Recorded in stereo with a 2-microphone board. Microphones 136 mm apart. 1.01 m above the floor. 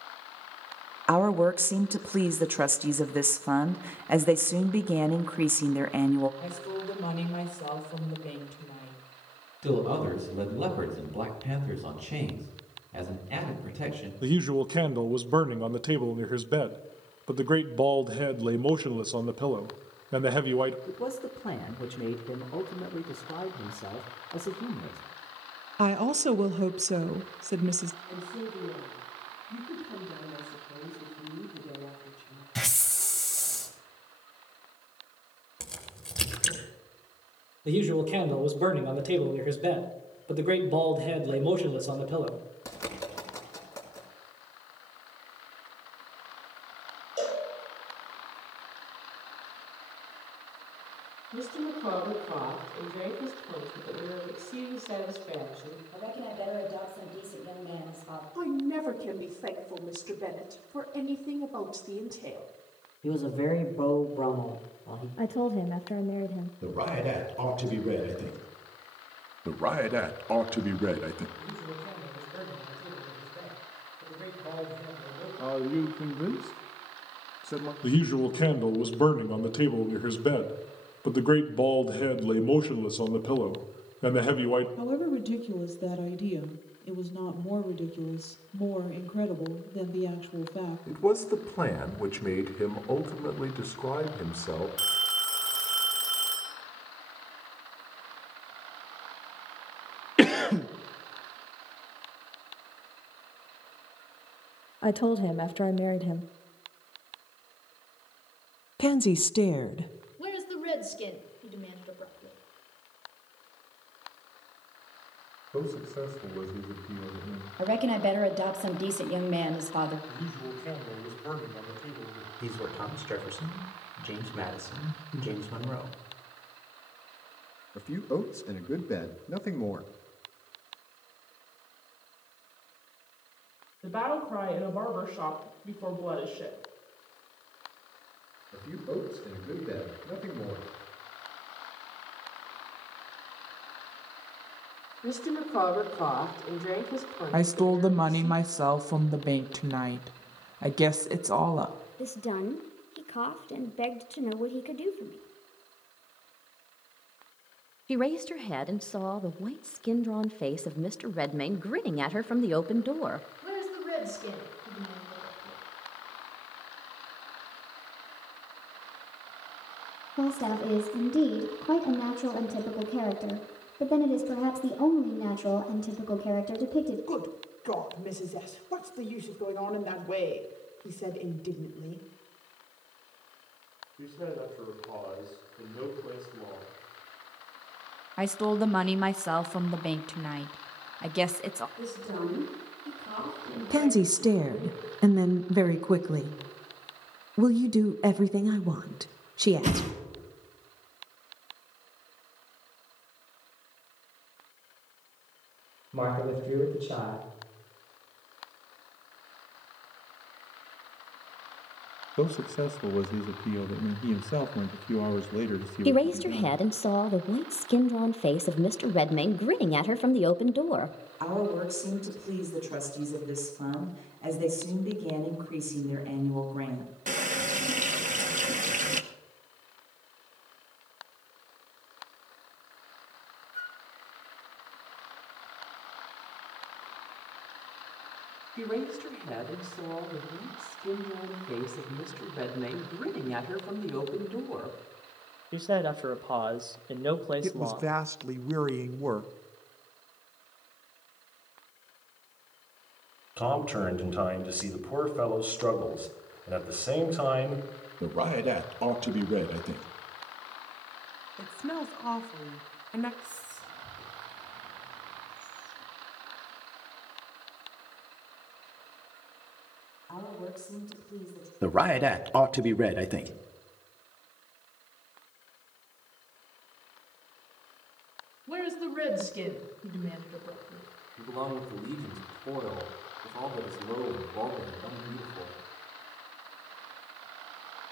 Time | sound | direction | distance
1.1 | a woman speaking | 15° right (ahead or behind) | 0.7 m
6.4 | a woman speaking | 85° left | 3.5 m
9.6 | a man speaking | 70° right (ahead or behind) | 6 m
14.2 | a man speaking | 35° right (ahead or behind) | 0.6 m
20.9 | a man speaking | 45° left (ahead or behind) | 1.1 m
25.8 | a woman speaking | 65° right (ahead or behind) | 0.5 m
28.1 | a woman speaking | 70° right (ahead or behind) | 7 m
32.5 | a hiss | 5° left (ahead or behind) | 1.9 m
35.6 | a crack | 5° left (ahead or behind) | 3 m
37.6 | a man speaking | 75° right (ahead or behind) | 2.5 m
42.6 | a bird | 25° left (ahead or behind) | 4 m
47.2 | a cowbell | 80° right | 8.5 m
51.3 | a woman speaking | 55° right (ahead or behind) | 7.5 m
55.9 | a woman speaking | 40° right (ahead or behind) | 8 m
58.4 | a woman speaking | 35° right (ahead or behind) | 2.0 m
63.0 | a man speaking | 50° left (ahead or behind) | 3 m
65.2 | a woman speaking | 55° left (ahead or behind) | 0.7 m
66.6 | a man speaking | 65° right (ahead or behind) | 5 m
69.5 | a man speaking | 15° right (ahead or behind) | 0.9 m
71.4 | a man speaking | 25° right (ahead or behind) | 8.5 m
75.4 | a man speaking | centre (ahead or behind) | 1.0 m
77.8 | a man speaking | 40° left (ahead or behind) | 1.0 m
84.8 | a woman speaking | 55° left (ahead or behind) | 1.7 m
90.9 | a man speaking | 20° left (ahead or behind) | 1.5 m
94.8 | a phone ringing | centre (ahead or behind) | 5 m
100.2 | a cough | centre (ahead or behind) | 0.7 m
104.8 | a woman speaking | 45° left (ahead or behind) | 0.7 m
108.8 | a woman speaking | 45° left (ahead or behind) | 0.5 m
110.2 | a woman speaking | 55° left (ahead or behind) | 2 m
115.5 | a man speaking | 20° right (ahead or behind) | 4 m
117.6 | a woman speaking | 70° right (ahead or behind) | 1.5 m
120.1 | a man speaking | 20° left (ahead or behind) | 5 m
122.4 | a man speaking | 20° right (ahead or behind) | 3 m
127.8 | a man speaking | 20° left (ahead or behind) | 1.1 m
133.8 | a woman speaking | 10° right (ahead or behind) | 4 m
138.5 | a man speaking | 5° right (ahead or behind) | 8 m
145.0 | a woman speaking | 30° left (ahead or behind) | 2.5 m
147.3 | a woman speaking | 30° right (ahead or behind) | 0.6 m
152.0 | a woman speaking | 55° left (ahead or behind) | 0.9 m
157.9 | a woman speaking | 10° left (ahead or behind) | 0.5 m
163.4 | a woman speaking | 20° right (ahead or behind) | 6.5 m
170.2 | a woman speaking | 35° left (ahead or behind) | 1.8 m
177.1 | a woman speaking | 70° left (ahead or behind) | 2.5 m
184.0 | a man speaking | 35° right (ahead or behind) | 7.5 m
188.2 | a woman speaking | 5° right (ahead or behind) | 0.7 m
191.8 | a woman speaking | 70° right (ahead or behind) | 8.5 m
193.7 | a woman speaking | 30° right (ahead or behind) | 0.6 m
199.6 | a whoosh | 65° right (ahead or behind) | 2 m
205.9 | a man speaking | 60° right (ahead or behind) | 4 m
212.2 | a man speaking | 70° left (ahead or behind) | 0.8 m
215.8 | a woman speaking | 55° left (ahead or behind) | 0.5 m
221.2 | a woman speaking | 60° right (ahead or behind) | 8.5 m
227.1 | a running tap | 85° right | 1.0 m
233.5 | a flute | 60° left (ahead or behind) | 1.5 m
238.6 | a woman speaking | 10° right (ahead or behind) | 3.5 m
245.5 | a man speaking | 30° right (ahead or behind) | 0.7 m
247.4 | a man speaking | 20° right (ahead or behind) | 0.5 m
253.4 | a man speaking | 10° right (ahead or behind) | 2.5 m
258.0 | a man speaking | 60° right (ahead or behind) | 1.0 m
261.4 | a woman speaking | 15° left (ahead or behind) | 1.4 m
263.2 | whispering | 80° right | 8.5 m
270.1 | a woman speaking | 30° left (ahead or behind) | 4.5 m
271.6 | a man speaking | 15° right (ahead or behind) | 0.8 m
278.5 | a woman speaking | 25° right (ahead or behind) | 5 m
281.2 | a man speaking | 35° right (ahead or behind) | 7 m